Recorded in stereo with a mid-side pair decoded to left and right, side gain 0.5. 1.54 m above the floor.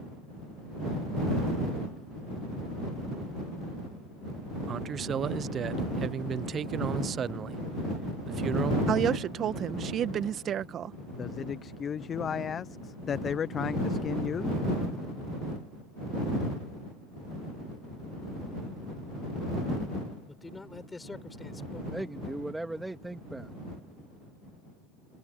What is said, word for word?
Aunt Drusilla is dead, having been taken on suddenly. The funeral... Alyosha told him she had been hysterical. Does it excuse you, I asks, that they were trying to skin you? But do not let this circumstance... They can do whatever they think best.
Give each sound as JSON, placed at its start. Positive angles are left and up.
{"t": 4.7, "sound": "a man speaking", "azimuth_deg": -45}
{"t": 8.9, "sound": "a woman speaking", "azimuth_deg": -55}
{"t": 11.2, "sound": "a man speaking", "azimuth_deg": 45}
{"t": 20.3, "sound": "a man speaking", "azimuth_deg": 20}
{"t": 21.9, "sound": "a man speaking", "azimuth_deg": -10}